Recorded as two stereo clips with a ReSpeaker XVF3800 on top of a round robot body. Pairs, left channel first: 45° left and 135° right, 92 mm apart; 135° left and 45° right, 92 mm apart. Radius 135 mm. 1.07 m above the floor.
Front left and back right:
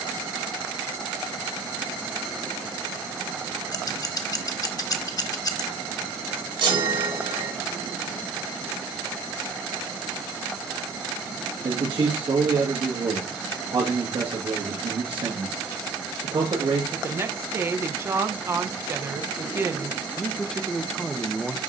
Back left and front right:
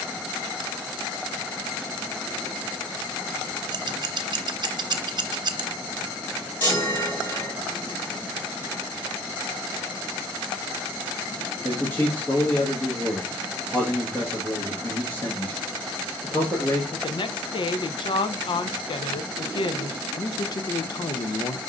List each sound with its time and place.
3.7 s scissors: 5° right, 0.6 m
6.6 s a chime: 155° right, 5 m
11.6 s a man speaking: 160° right, 1.7 m
16.9 s a woman speaking: 165° left, 0.7 m
20.2 s a man speaking: 125° left, 0.7 m